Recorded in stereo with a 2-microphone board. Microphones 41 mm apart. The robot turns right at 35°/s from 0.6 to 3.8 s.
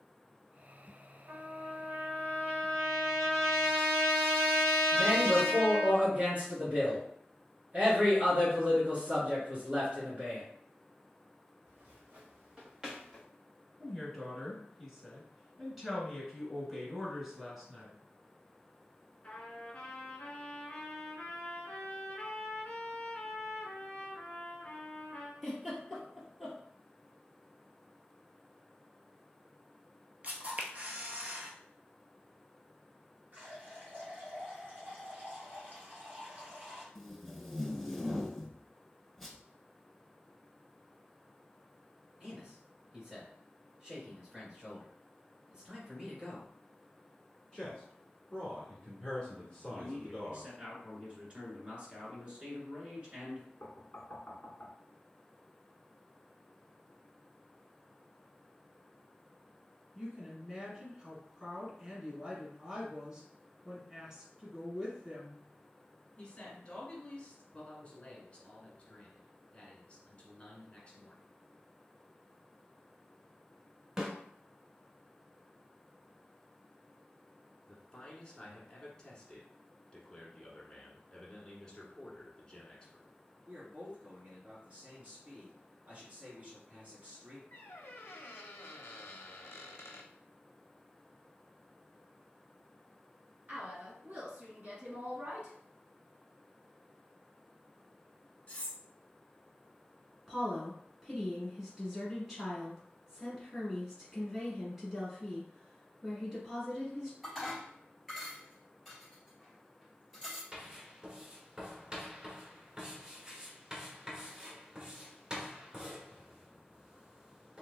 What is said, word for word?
Men were for or against the bill. Every other political subject was left in abeyance. "Come here, daughter," he said, "and tell me if you obeyed orders last night." He said, shaking his friend's shoulder. "It's time for me to go." Just broad in comparison to the size of the dog. Immediately set out on his return to Moscow in a state of rage and... You can imagine how proud and delighted I was when asked to go with them. He sat doggedly twelve hours late was all that was granted. That is, until nine the next morning. "The finest I have ever tested," declared the other man, evidently Mister Porter, the gym expert. "We are both going at about the same speed. I should say we shall pass extreme..." "However, we'll soon get him all right." Apollo, pitying his deserted child, sent Hermes to convey him to Delphi, where he deposited his...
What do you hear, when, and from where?
1.3 s a trumpet: 70° right, 1.2 m; by 5.9 s 20° left, 1.2 m
4.9 s a man speaking: 35° right (ahead or behind), 1.9 m
11.7 s footsteps: 55° right (ahead or behind), 1.6 m; by 13.3 s 5° left (ahead or behind), 1.2 m
13.8 s a woman speaking: 10° right (ahead or behind), 1.3 m
19.2 s a trumpet: 20° left (ahead or behind), 1.9 m
25.4 s a giggle: 5° right (ahead or behind), 1.3 m
30.2 s a camera shutter: 40° right (ahead or behind), 0.6 m
33.3 s a running tap: 45° right (ahead or behind), 1.7 m
37.0 s tape being pulled: 5° left (ahead or behind), 0.6 m
42.2 s a man speaking: 25° right (ahead or behind), 1.9 m
47.5 s a man speaking: 10° left (ahead or behind), 1.5 m
49.7 s a man speaking: 30° right (ahead or behind), 1.5 m
53.6 s knocking: 35° left (ahead or behind), 0.9 m
60.0 s a woman speaking: 20° right (ahead or behind), 1.4 m
66.2 s a woman speaking: 25° left (ahead or behind), 1.5 m
67.5 s a man speaking: 25° left (ahead or behind), 1.3 m
74.0 s a snare drum: 15° right (ahead or behind), 1.3 m
77.7 s a man speaking: 15° left (ahead or behind), 1.2 m
83.5 s a man speaking: 40° right (ahead or behind), 1.9 m
87.5 s a squeak: 80° left, 0.7 m
93.5 s a woman speaking: 45° right (ahead or behind), 1.8 m
98.5 s cutlery clinking: 25° left (ahead or behind), 1.4 m
100.3 s a woman speaking: 10° right (ahead or behind), 1.6 m
107.2 s dishes clattering: 10° right (ahead or behind), 2.0 m
110.5 s writing: 20° right (ahead or behind), 1.7 m